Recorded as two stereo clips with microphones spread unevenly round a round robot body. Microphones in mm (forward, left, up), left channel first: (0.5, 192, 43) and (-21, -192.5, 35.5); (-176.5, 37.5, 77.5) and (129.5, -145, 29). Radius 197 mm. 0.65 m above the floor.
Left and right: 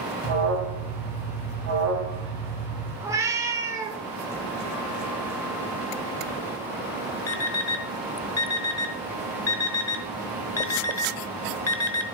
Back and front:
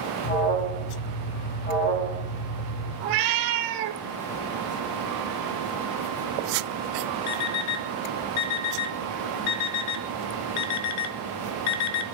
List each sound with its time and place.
0.2 s an alarm: 145° right, 5 m
3.0 s a cat meowing: 10° right, 1.1 m
7.3 s an alarm clock: 140° left, 0.9 m